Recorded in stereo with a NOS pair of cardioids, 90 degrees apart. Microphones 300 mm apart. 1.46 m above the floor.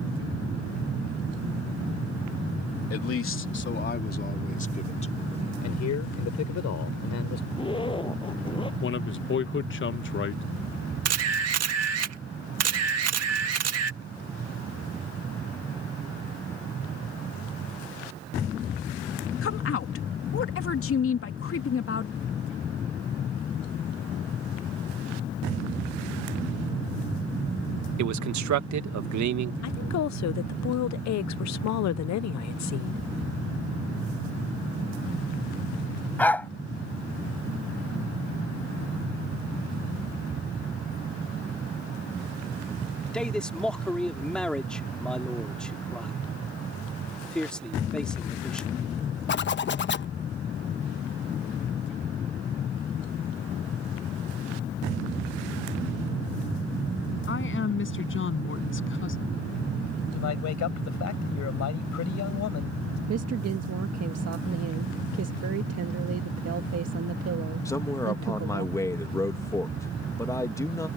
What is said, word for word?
At least, so I was always given to her. And here, in the thick of it all, the man was... One of his boyhood chums, right? Come out! Whatever do you mean by creeping about... It was constructed of gleaming... I think also that the boiled eggs were smaller than any I had seen. Day this mockery of marriage, my lord, she cried, fiercely facing the bishop. Mister John Morton's cousin. You might wake up to the fact that you're a mighty pretty young woman. Mister Dinsmore came softly in, kissed very tenderly the pale face on the pillow. Somewhere upon my way the road forked, but I do not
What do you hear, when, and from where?
2.9 s a man speaking: 50° left; by 5.5 s 20° left
5.6 s a man speaking: 60° left
7.5 s a zipper: 15° left
8.8 s a man speaking: 40° left
11.1 s a camera shutter: 55° right
19.4 s a woman speaking: 45° left
28.0 s a man speaking: 70° right
29.6 s a woman speaking: 65° left
36.2 s a dog barking: 5° left
43.1 s a man speaking: 5° left
49.3 s a zipper: 40° left
57.3 s a woman speaking: 40° left
60.1 s a man speaking: 65° left
63.1 s a woman speaking: 55° right
67.7 s a man speaking: 10° left